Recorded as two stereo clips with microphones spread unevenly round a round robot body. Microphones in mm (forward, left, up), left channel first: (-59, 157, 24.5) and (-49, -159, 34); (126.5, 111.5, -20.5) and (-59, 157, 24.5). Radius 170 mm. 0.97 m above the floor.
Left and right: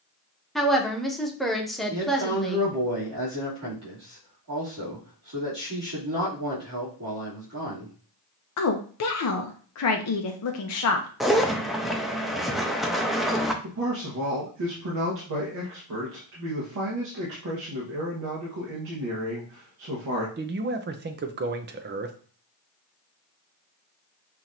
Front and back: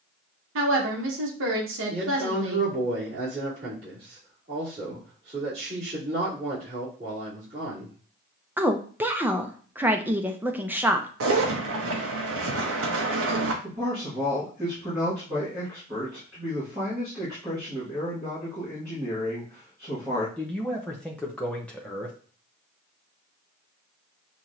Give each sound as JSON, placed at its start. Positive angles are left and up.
{"t": 0.6, "sound": "a woman speaking", "azimuth_deg": 180, "distance_m": 1.0}
{"t": 1.9, "sound": "a man speaking", "azimuth_deg": -125, "distance_m": 2.5}
{"t": 8.6, "sound": "a woman speaking", "azimuth_deg": 75, "distance_m": 0.6}
{"t": 11.2, "sound": "a zipper", "azimuth_deg": 180, "distance_m": 0.7}
{"t": 13.6, "sound": "a man speaking", "azimuth_deg": -110, "distance_m": 1.3}
{"t": 20.4, "sound": "a man speaking", "azimuth_deg": -70, "distance_m": 0.5}